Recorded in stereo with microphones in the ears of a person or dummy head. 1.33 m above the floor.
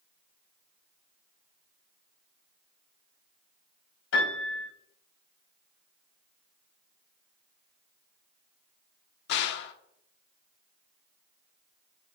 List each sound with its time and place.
4.1 s a piano: 80° left, 5 m
9.3 s a gunshot: 65° left (ahead or behind), 0.8 m